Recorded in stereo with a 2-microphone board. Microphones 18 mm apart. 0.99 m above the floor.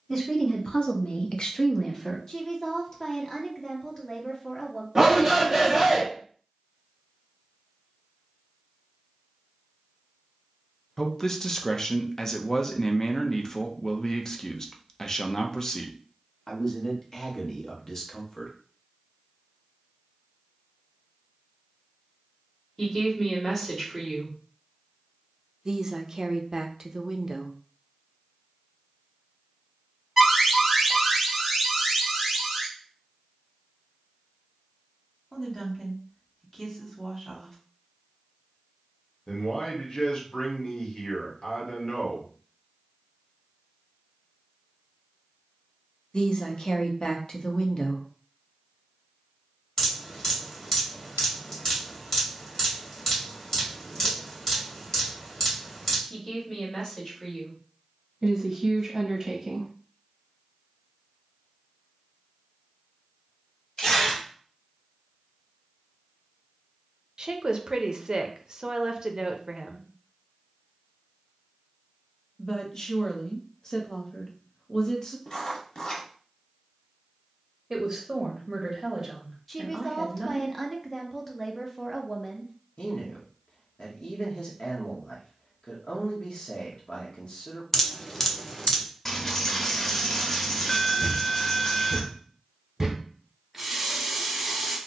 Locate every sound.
0.1 s a woman speaking: 40° left (ahead or behind), 1.6 m; by 2.2 s 10° left (ahead or behind), 1.3 m
2.3 s a woman speaking: 35° left (ahead or behind), 1.2 m
5.0 s a shout: 20° right (ahead or behind), 0.9 m
11.0 s a man speaking: 25° left (ahead or behind), 0.5 m
16.5 s a man speaking: 25° left (ahead or behind), 1.0 m
22.8 s a woman speaking: 10° left (ahead or behind), 1.9 m
25.6 s a woman speaking: 35° right (ahead or behind), 0.6 m
30.2 s an alarm: 10° right (ahead or behind), 2 m
35.3 s a woman speaking: 15° left (ahead or behind), 2.0 m
39.3 s a man speaking: 45° left (ahead or behind), 1.1 m
46.1 s a woman speaking: 60° left (ahead or behind), 0.8 m
49.8 s dripping: 15° left (ahead or behind), 1.9 m
56.1 s a woman speaking: 20° left (ahead or behind), 1.6 m
58.2 s a woman speaking: 15° right (ahead or behind), 0.9 m
63.8 s tearing paper: 30° left (ahead or behind), 1.4 m
67.2 s a woman speaking: 50° right (ahead or behind), 0.6 m
72.4 s a woman speaking: 35° left (ahead or behind), 0.7 m
75.3 s writing: 45° left (ahead or behind), 1.1 m
77.7 s a woman speaking: 25° right (ahead or behind), 1.1 m
79.5 s a woman speaking: 5° left (ahead or behind), 0.6 m
82.8 s a man speaking: 60° left (ahead or behind), 0.8 m
87.7 s dripping: 20° left (ahead or behind), 0.7 m
89.0 s a dropped coin: 20° left (ahead or behind), 0.7 m
91.0 s a thud: 5° right (ahead or behind), 0.9 m
93.5 s a running tap: 15° right (ahead or behind), 1.2 m